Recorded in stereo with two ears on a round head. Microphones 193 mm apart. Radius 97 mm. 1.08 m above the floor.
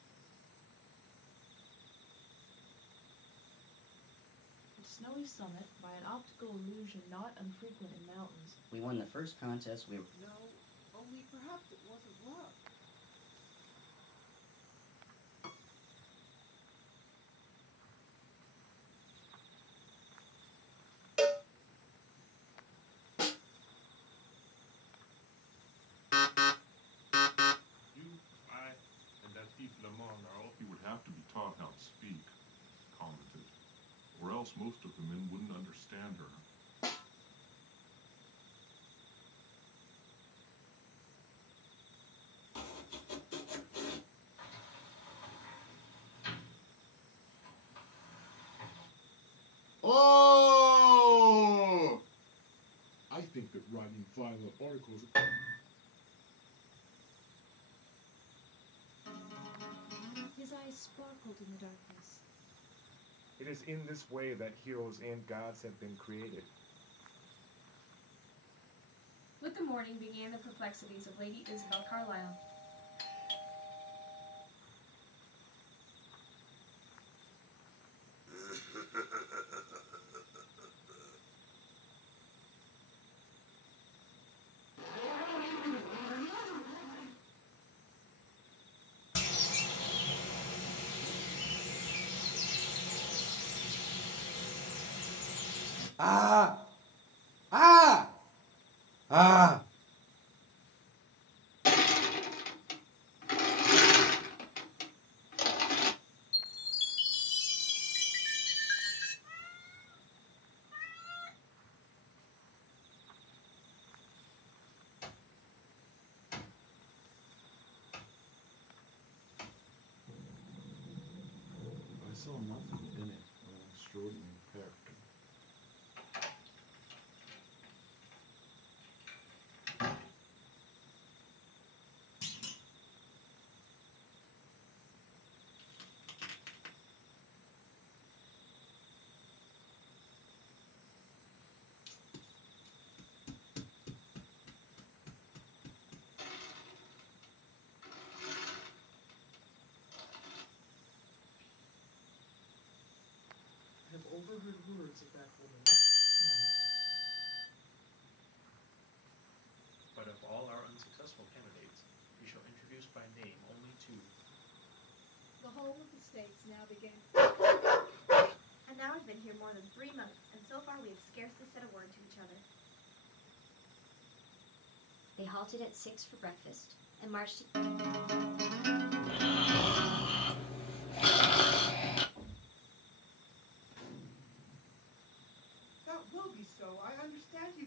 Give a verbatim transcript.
A snowy summit by an optical illusion not unfrequent in mountains. We won the first contest we... No, only perhaps it wasn't luck. You, I, and that thief Lamont are all... He would have to be taught how to speak, commented. Or else most of the men wouldn't understand her. Oh! I think that writing violent articles... His eyes sparkled in the darkness. It is in this way that heroes and gods have been created. With the morning began the perplexities of Lady Isabel Carlyle. Ah! Ah! Ah! I saw nothing in it of an extraordinary character. I have overheard words of that woman tonight. But of all our unsuccessful candidates, we shall introduce by name only two. The whole of the stakes now began. And now we've been here more than three months, and so far we have scarcely said a word to each other. They halted at six for breakfast and marched to... That will be so. I understand you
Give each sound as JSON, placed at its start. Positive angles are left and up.
{"t": 4.8, "sound": "a woman speaking", "side_deg": 70, "distance_m": 1.5}
{"t": 8.7, "sound": "a man speaking", "side_deg": 20, "distance_m": 1.3}
{"t": 10.1, "sound": "a woman speaking", "side_deg": 20, "distance_m": 0.7}
{"t": 15.4, "sound": "a piano", "side_deg": 40, "distance_m": 0.7}
{"t": 21.2, "sound": "a cowbell", "side_deg": -5, "distance_m": 0.5}
{"t": 23.2, "sound": "a snare drum", "side_deg": 45, "distance_m": 1.9}
{"t": 26.1, "sound": "an alarm", "side_deg": 40, "distance_m": 0.9}
{"t": 27.9, "sound": "a man speaking", "side_deg": 50, "distance_m": 1.3}
{"t": 30.6, "sound": "a man speaking", "side_deg": -75, "distance_m": 1.0}
{"t": 36.8, "sound": "a snare drum", "side_deg": 15, "distance_m": 0.6}
{"t": 42.5, "sound": "chopping", "side_deg": 70, "distance_m": 1.3}
{"t": 44.4, "sound": "a sliding door", "side_deg": 50, "distance_m": 1.8}
{"t": 49.8, "sound": "a shout", "side_deg": 55, "distance_m": 0.7}
{"t": 53.1, "sound": "a man speaking", "side_deg": 45, "distance_m": 1.2}
{"t": 55.1, "sound": "a piano", "side_deg": 10, "distance_m": 1.4}
{"t": 59.0, "sound": "a guitar", "side_deg": 60, "distance_m": 1.8}
{"t": 60.4, "sound": "a woman speaking", "side_deg": 50, "distance_m": 1.0}
{"t": 63.4, "sound": "a man speaking", "side_deg": -15, "distance_m": 0.8}
{"t": 69.4, "sound": "a woman speaking", "side_deg": 50, "distance_m": 2.0}
{"t": 71.5, "sound": "a doorbell", "side_deg": 50, "distance_m": 2.0}
{"t": 78.3, "sound": "laughter", "side_deg": -10, "distance_m": 0.6}
{"t": 84.8, "sound": "a zipper", "side_deg": 70, "distance_m": 0.7}
{"t": 89.2, "sound": "a bird", "side_deg": 55, "distance_m": 1.8}
{"t": 96.0, "sound": "a scream", "side_deg": -15, "distance_m": 0.7}
{"t": 101.7, "sound": "crushing", "side_deg": 40, "distance_m": 0.8}
{"t": 106.3, "sound": "a chime", "side_deg": 60, "distance_m": 1.2}
{"t": 109.2, "sound": "a cat meowing", "side_deg": 60, "distance_m": 1.7}
{"t": 115.0, "sound": "an alarm clock", "side_deg": 40, "distance_m": 1.4}
{"t": 120.1, "sound": "breathing", "side_deg": 60, "distance_m": 1.7}
{"t": 122.0, "sound": "a man speaking", "side_deg": -45, "distance_m": 1.3}
{"t": 126.0, "sound": "a door slam", "side_deg": 65, "distance_m": 1.6}
{"t": 132.2, "sound": "a clunk", "side_deg": 50, "distance_m": 1.4}
{"t": 135.6, "sound": "a crack", "side_deg": 65, "distance_m": 1.4}
{"t": 141.9, "sound": "tape being pulled", "side_deg": 80, "distance_m": 1.2}
{"t": 146.2, "sound": "crushing", "side_deg": 50, "distance_m": 1.8}
{"t": 151.4, "sound": "whispering", "side_deg": 65, "distance_m": 1.8}
{"t": 153.8, "sound": "a woman speaking", "side_deg": 75, "distance_m": 1.5}
{"t": 155.7, "sound": "a chime", "side_deg": 40, "distance_m": 1.1}
{"t": 160.0, "sound": "a man speaking", "side_deg": 50, "distance_m": 1.4}
{"t": 165.4, "sound": "a woman speaking", "side_deg": 65, "distance_m": 1.0}
{"t": 167.1, "sound": "a dog barking", "side_deg": 30, "distance_m": 0.8}
{"t": 168.7, "sound": "a woman speaking", "side_deg": 55, "distance_m": 1.6}
{"t": 175.2, "sound": "a woman speaking", "side_deg": 65, "distance_m": 1.4}
{"t": 177.5, "sound": "a guitar", "side_deg": -50, "distance_m": 0.8}
{"t": 179.0, "sound": "snoring", "side_deg": 25, "distance_m": 0.7}
{"t": 182.2, "sound": "a thud", "side_deg": -30, "distance_m": 1.2}
{"t": 183.7, "sound": "a gunshot", "side_deg": 65, "distance_m": 1.7}
{"t": 185.9, "sound": "a woman speaking", "side_deg": 50, "distance_m": 1.9}